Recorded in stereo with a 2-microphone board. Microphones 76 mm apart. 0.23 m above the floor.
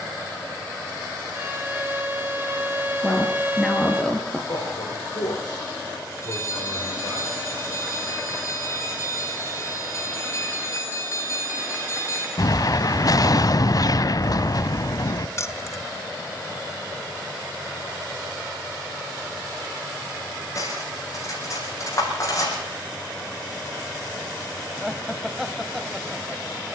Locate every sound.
1.4 s a violin: 30° right (ahead or behind), 2.0 m
3.0 s a woman speaking: 10° left (ahead or behind), 4 m
4.5 s a man speaking: 75° left (ahead or behind), 7 m
6.2 s a bell: 35° left (ahead or behind), 6 m
12.4 s an explosion: 50° left (ahead or behind), 0.8 m
15.4 s keys jangling: 35° left (ahead or behind), 0.8 m
20.6 s cutlery clinking: 45° left (ahead or behind), 7.5 m
24.8 s laughter: centre (ahead or behind), 1.0 m